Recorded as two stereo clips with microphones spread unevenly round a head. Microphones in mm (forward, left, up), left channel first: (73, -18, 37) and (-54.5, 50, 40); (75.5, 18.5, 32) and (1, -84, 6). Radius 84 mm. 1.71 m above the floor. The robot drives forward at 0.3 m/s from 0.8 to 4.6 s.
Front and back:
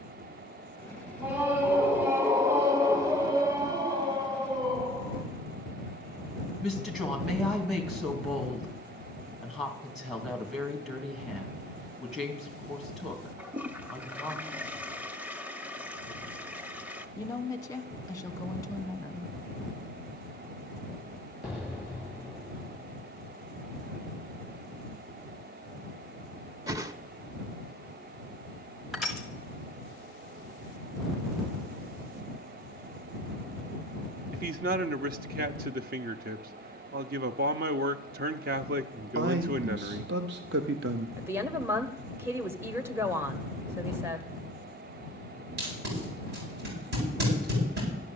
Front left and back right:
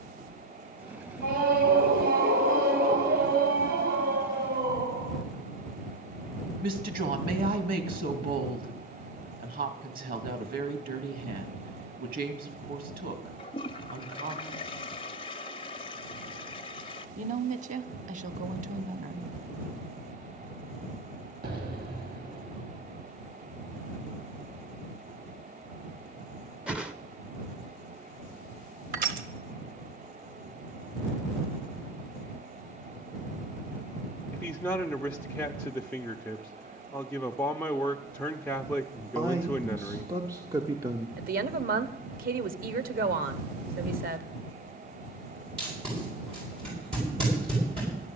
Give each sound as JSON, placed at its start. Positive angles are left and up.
{"t": 1.2, "sound": "a scream", "azimuth_deg": -125, "distance_m": 2.5}
{"t": 6.6, "sound": "a woman speaking", "azimuth_deg": -120, "distance_m": 2.5}
{"t": 13.4, "sound": "a toilet flushing", "azimuth_deg": 75, "distance_m": 0.7}
{"t": 17.2, "sound": "a woman speaking", "azimuth_deg": -100, "distance_m": 1.0}
{"t": 21.4, "sound": "an explosion", "azimuth_deg": -125, "distance_m": 3.0}
{"t": 26.7, "sound": "a whoosh", "azimuth_deg": 130, "distance_m": 0.6}
{"t": 28.9, "sound": "crushing", "azimuth_deg": -120, "distance_m": 1.5}
{"t": 34.3, "sound": "a man speaking", "azimuth_deg": 130, "distance_m": 0.7}
{"t": 39.1, "sound": "a man speaking", "azimuth_deg": 160, "distance_m": 0.9}
{"t": 41.2, "sound": "a woman speaking", "azimuth_deg": -130, "distance_m": 1.3}
{"t": 45.6, "sound": "tape being pulled", "azimuth_deg": 175, "distance_m": 10.0}